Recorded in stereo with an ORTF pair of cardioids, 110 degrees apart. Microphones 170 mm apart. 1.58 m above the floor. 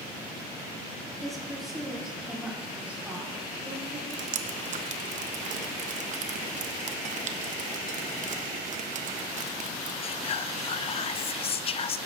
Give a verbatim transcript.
His pursuers came up to the spot. This is just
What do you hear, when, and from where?
1.2 s a woman speaking: straight ahead, 3 m; by 4.0 s 10° right, 4 m
4.1 s dripping: 50° right, 0.9 m
10.0 s whispering: 35° left, 0.7 m